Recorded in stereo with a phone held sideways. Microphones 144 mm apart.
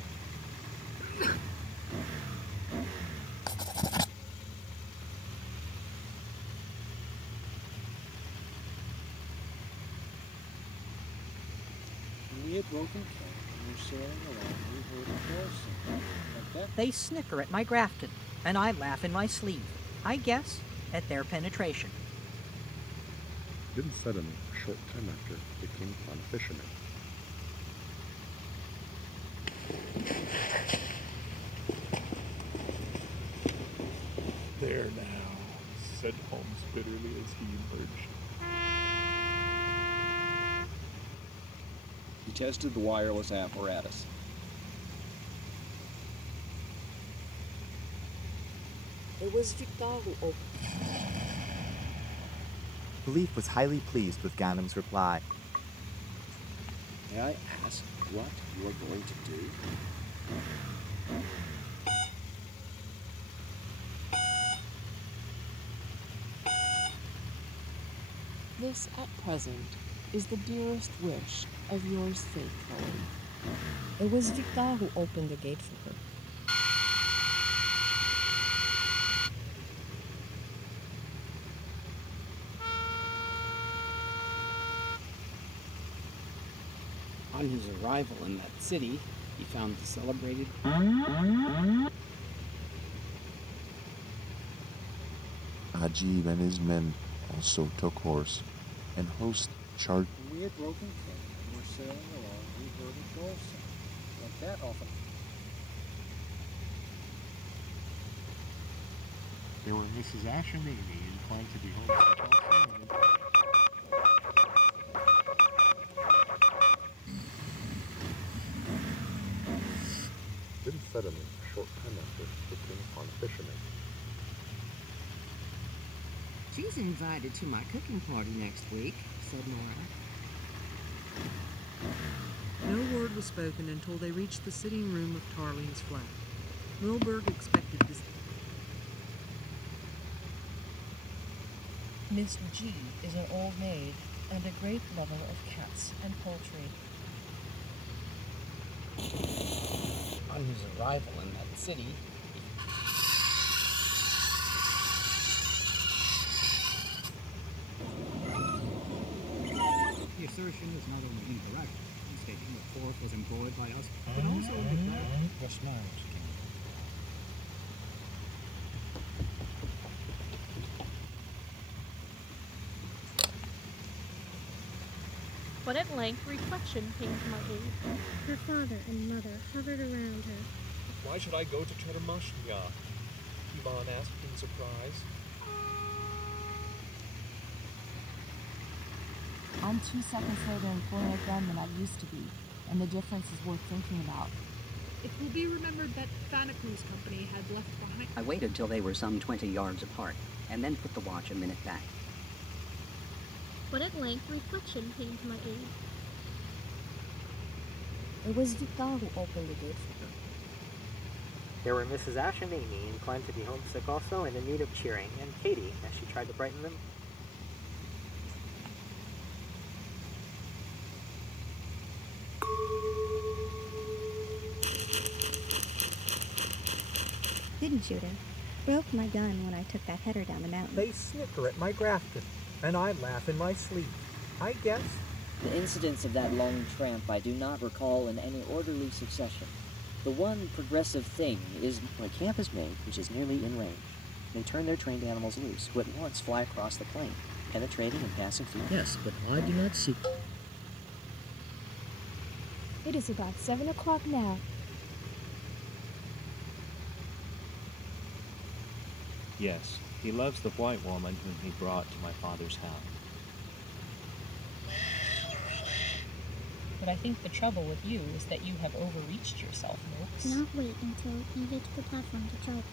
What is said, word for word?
Broken cane, and you're sailing along, we heard a chorus sing. Like that. They snicker at my Grafton, and I laugh in my sleeve. I guess at their penetration. Then suddenly, a short time after, they came upon a fisherman. There now, said Holmes bitterly as he emerged. He tested the wireless apparatus. It was Victor who opened. Leif was highly pleased with Ganem's reply. May I ask what you are going to do? This, at present, is the dearest wish of yours faithfully. It was Victor who opened the gate for her. On his arrival in that city, he found the celebrated Ajib and his men also took horse, and host charged. When we had broken camp and were sailing along, we heard a chorus sing. Like that often. They were Missus Asher and Amy, inclined to be home for Chelsea. Then suddenly, a short time after, they came upon a fisherman. She's invited to my cooking party next week, said Nora. No word was spoken until they reached the sitting room of Tarlene's flat. Milburgh expected to see. Miss G is an old maid and a great lover of cats and poultry. On his arrival in that city, the assertion is not only incorrect in stating that force was employed by us, but also in the West Miles. But at length reflection came to my aid. Her father and mother hovered around her. Why should I go to Chermashnya? Ivan asked in surprise. I'm two seconds later employing a gun than I used to be, and the difference is worth thinking about. It will be remembered that Fanicrew's company had left behind. I waited till they were some twenty yards apart, and then put the watch a minute back. But at length reflection came to my aid. It was Victor who opened the gate for her. There were Missus Ashe and Amy, inclined to be homesick also and in need of cheering, and Katie, as she tried to brighten them. Didn't shoot her. Broke my gun when I took that header down the mountain. They snicker at my Grafton, and I laugh in my sleep. I guess. The incidents of that long tramp I do not recall in any orderly succession. The one progressive thing is when camp is made, which is nearly in range, they turn their trained animals loose, who at once fly across the plain, penetrating and passing through. Yes, but I do not seek. It is about seven o'clock now. Yes, he loves the white woman whom he brought to my father's house. But I think the trouble with you is that you have overreached yourself, Noakes. Do not wait until you get to the platform to try.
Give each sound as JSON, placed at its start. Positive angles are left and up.
{"t": 1.0, "sound": "a sneeze", "side_deg": 75}
{"t": 3.5, "sound": "writing", "side_deg": 30}
{"t": 12.3, "sound": "a man speaking", "side_deg": 50}
{"t": 16.8, "sound": "a man speaking", "side_deg": -5}
{"t": 23.7, "sound": "a man speaking", "side_deg": 10}
{"t": 29.5, "sound": "footsteps", "side_deg": 75}
{"t": 34.6, "sound": "a man speaking", "side_deg": -60}
{"t": 38.4, "sound": "a trumpet", "side_deg": -65}
{"t": 42.3, "sound": "a man speaking", "side_deg": -45}
{"t": 49.2, "sound": "a woman speaking", "side_deg": -60}
{"t": 50.5, "sound": "an explosion", "side_deg": -70}
{"t": 53.1, "sound": "a man speaking", "side_deg": -20}
{"t": 55.3, "sound": "knocking", "side_deg": -85}
{"t": 57.1, "sound": "a man speaking", "side_deg": -70}
{"t": 61.9, "sound": "a doorbell", "side_deg": 55}
{"t": 68.6, "sound": "a woman speaking", "side_deg": -40}
{"t": 74.0, "sound": "a woman speaking", "side_deg": -50}
{"t": 76.5, "sound": "a drill", "side_deg": 10}
{"t": 82.6, "sound": "a trumpet", "side_deg": 35}
{"t": 87.3, "sound": "a man speaking", "side_deg": -50}
{"t": 90.6, "sound": "an alarm", "side_deg": 30}
{"t": 95.7, "sound": "a man speaking", "side_deg": -30}
{"t": 100.2, "sound": "a man speaking", "side_deg": 25}
{"t": 109.7, "sound": "a man speaking", "side_deg": 80}
{"t": 111.9, "sound": "an alarm", "side_deg": 60}
{"t": 117.1, "sound": "snoring", "side_deg": -80}
{"t": 120.6, "sound": "a man speaking", "side_deg": 15}
{"t": 126.5, "sound": "a woman speaking", "side_deg": -80}
{"t": 132.7, "sound": "a woman speaking", "side_deg": 5}
{"t": 137.0, "sound": "knocking", "side_deg": 65}
{"t": 142.1, "sound": "a woman speaking", "side_deg": -70}
{"t": 149.0, "sound": "crumpling", "side_deg": 45}
{"t": 150.3, "sound": "a man speaking", "side_deg": 40}
{"t": 152.6, "sound": "cutlery clinking", "side_deg": -35}
{"t": 157.8, "sound": "a squeak", "side_deg": -50}
{"t": 160.2, "sound": "a man speaking", "side_deg": -85}
{"t": 164.1, "sound": "an alarm", "side_deg": -65}
{"t": 165.4, "sound": "a man speaking", "side_deg": -85}
{"t": 168.7, "sound": "running footsteps", "side_deg": 10}
{"t": 173.2, "sound": "a camera shutter", "side_deg": -35}
{"t": 175.7, "sound": "a woman speaking", "side_deg": 0}
{"t": 178.3, "sound": "a woman speaking", "side_deg": 80}
{"t": 181.0, "sound": "a man speaking", "side_deg": -65}
{"t": 185.4, "sound": "a trumpet", "side_deg": 55}
{"t": 189.6, "sound": "a woman speaking", "side_deg": -30}
{"t": 195.0, "sound": "a woman speaking", "side_deg": -75}
{"t": 198.2, "sound": "a man speaking", "side_deg": -5}
{"t": 203.7, "sound": "a woman speaking", "side_deg": 30}
{"t": 208.2, "sound": "a woman speaking", "side_deg": 25}
{"t": 211.7, "sound": "a man speaking", "side_deg": 15}
{"t": 222.4, "sound": "a clink", "side_deg": -15}
{"t": 224.6, "sound": "a rattle", "side_deg": -55}
{"t": 227.6, "sound": "a woman speaking", "side_deg": -65}
{"t": 230.8, "sound": "a man speaking", "side_deg": 20}
{"t": 235.4, "sound": "a man speaking", "side_deg": 45}
{"t": 242.0, "sound": "a man speaking", "side_deg": 35}
{"t": 248.7, "sound": "a man speaking", "side_deg": -85}
{"t": 250.0, "sound": "a cowbell", "side_deg": 35}
{"t": 252.8, "sound": "a woman speaking", "side_deg": 45}
{"t": 259.4, "sound": "a man speaking", "side_deg": 50}
{"t": 264.7, "sound": "a shout", "side_deg": 55}
{"t": 266.8, "sound": "a woman speaking", "side_deg": 55}
{"t": 270.2, "sound": "a woman speaking", "side_deg": 30}